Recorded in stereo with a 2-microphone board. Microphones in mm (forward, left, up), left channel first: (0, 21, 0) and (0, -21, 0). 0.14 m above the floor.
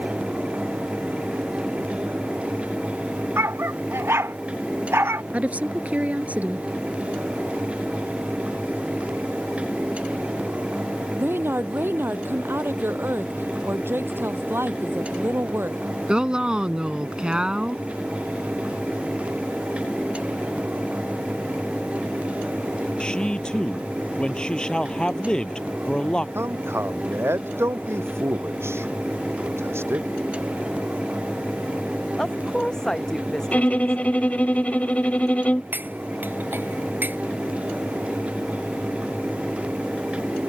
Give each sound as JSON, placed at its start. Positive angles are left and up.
{"t": 3.4, "sound": "a dog barking", "side_deg": -75}
{"t": 5.3, "sound": "a woman speaking", "side_deg": -35}
{"t": 11.1, "sound": "a woman speaking", "side_deg": -60}
{"t": 16.1, "sound": "a woman speaking", "side_deg": -20}
{"t": 23.0, "sound": "a man speaking", "side_deg": 20}
{"t": 26.4, "sound": "a man speaking", "side_deg": -75}
{"t": 32.2, "sound": "a woman speaking", "side_deg": 15}
{"t": 33.5, "sound": "a violin", "side_deg": 35}
{"t": 35.7, "sound": "cutlery clinking", "side_deg": -50}